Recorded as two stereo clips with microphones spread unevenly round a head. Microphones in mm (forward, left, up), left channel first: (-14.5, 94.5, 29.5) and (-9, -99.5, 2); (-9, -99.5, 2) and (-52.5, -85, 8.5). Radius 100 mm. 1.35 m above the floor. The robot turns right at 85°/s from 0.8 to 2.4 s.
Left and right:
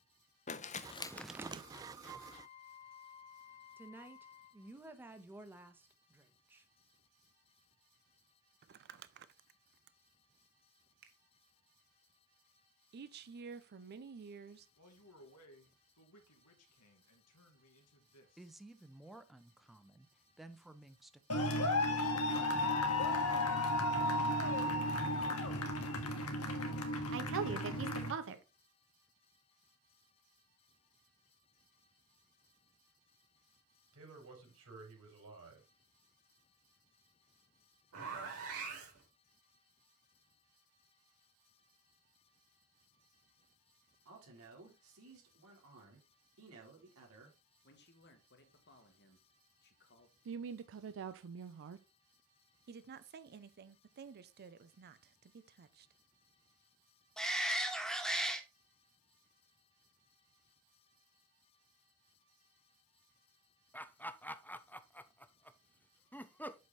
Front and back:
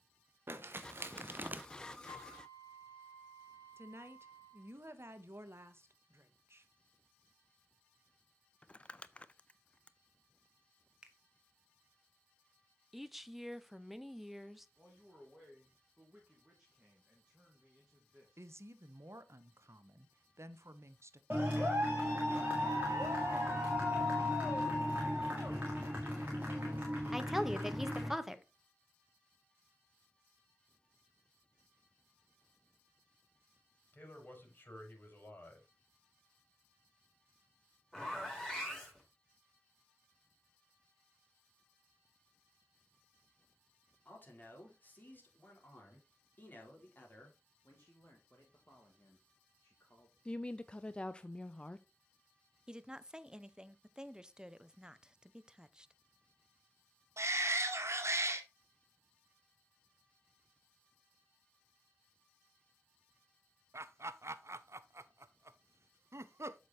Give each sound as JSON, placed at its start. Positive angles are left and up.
{"t": 0.5, "sound": "crumpling", "azimuth_deg": 135, "distance_m": 0.5}
{"t": 2.1, "sound": "a flute", "azimuth_deg": 10, "distance_m": 2.0}
{"t": 3.8, "sound": "a woman speaking", "azimuth_deg": -170, "distance_m": 1.2}
{"t": 8.6, "sound": "crumpling", "azimuth_deg": -85, "distance_m": 0.5}
{"t": 11.0, "sound": "a finger snap", "azimuth_deg": -135, "distance_m": 1.4}
{"t": 12.9, "sound": "a woman speaking", "azimuth_deg": -105, "distance_m": 0.8}
{"t": 14.8, "sound": "a man speaking", "azimuth_deg": 75, "distance_m": 2.0}
{"t": 18.4, "sound": "a woman speaking", "azimuth_deg": 180, "distance_m": 0.8}
{"t": 21.3, "sound": "a clap", "azimuth_deg": 90, "distance_m": 1.5}
{"t": 27.1, "sound": "a woman speaking", "azimuth_deg": -115, "distance_m": 1.4}
{"t": 33.9, "sound": "a man speaking", "azimuth_deg": -65, "distance_m": 5.0}
{"t": 37.9, "sound": "a zipper", "azimuth_deg": -100, "distance_m": 4.5}
{"t": 44.0, "sound": "a man speaking", "azimuth_deg": -70, "distance_m": 3.5}
{"t": 47.6, "sound": "a man speaking", "azimuth_deg": 50, "distance_m": 1.9}
{"t": 50.2, "sound": "a woman speaking", "azimuth_deg": -85, "distance_m": 0.6}
{"t": 52.7, "sound": "a woman speaking", "azimuth_deg": -120, "distance_m": 0.8}
{"t": 57.2, "sound": "a shout", "azimuth_deg": 180, "distance_m": 1.5}
{"t": 63.7, "sound": "laughter", "azimuth_deg": 175, "distance_m": 0.6}